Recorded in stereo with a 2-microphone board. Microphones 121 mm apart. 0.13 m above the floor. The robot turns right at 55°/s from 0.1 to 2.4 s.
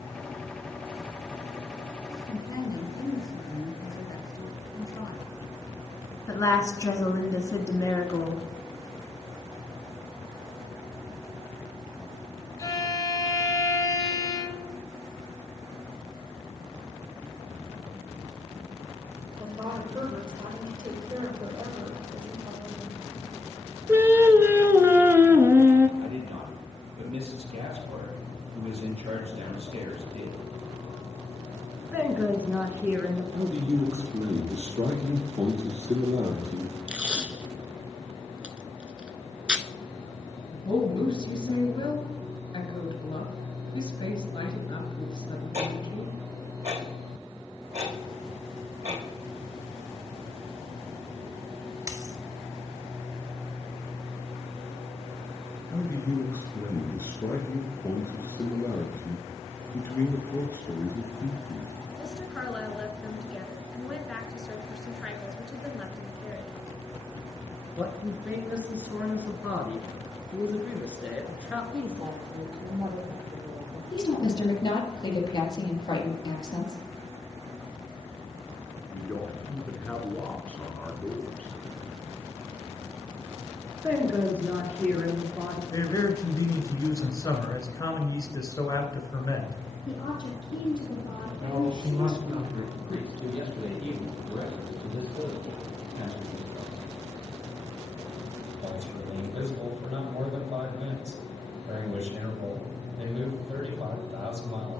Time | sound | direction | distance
2.1 | a woman speaking | 25° left (ahead or behind) | 1.5 m
6.3 | a woman speaking | 25° left (ahead or behind) | 1.2 m
12.6 | a violin | 30° left (ahead or behind) | 1.1 m
19.4 | a woman speaking | 40° right (ahead or behind) | 2.5 m
23.9 | singing | 20° right (ahead or behind) | 0.7 m
26.0 | a man speaking | 60° right (ahead or behind) | 3.5 m
31.9 | a woman speaking | 10° right (ahead or behind) | 1.1 m
33.3 | a man speaking | 65° right (ahead or behind) | 3 m
36.9 | tape being pulled | 10° right (ahead or behind) | 0.5 m
40.5 | a woman speaking | 40° left (ahead or behind) | 1.9 m
45.5 | ticking | 70° right (ahead or behind) | 3 m
51.9 | a dropped coin | 30° right (ahead or behind) | 0.9 m
55.7 | a man speaking | 20° left (ahead or behind) | 1.4 m
62.0 | a woman speaking | 5° left (ahead or behind) | 1.4 m
67.8 | a man speaking | 10° right (ahead or behind) | 1.4 m
71.7 | a woman speaking | 50° right (ahead or behind) | 2.5 m
73.9 | a woman speaking | 35° left (ahead or behind) | 2.5 m
78.9 | a man speaking | 10° left (ahead or behind) | 1.1 m
83.8 | a woman speaking | 20° right (ahead or behind) | 1.5 m
85.7 | a man speaking | 30° left (ahead or behind) | 1.3 m
89.9 | a woman speaking | 35° left (ahead or behind) | 1.4 m
91.4 | a man speaking | 45° right (ahead or behind) | 1.5 m
92.8 | a man speaking | 15° left (ahead or behind) | 4 m
98.5 | a man speaking | 65° right (ahead or behind) | 4 m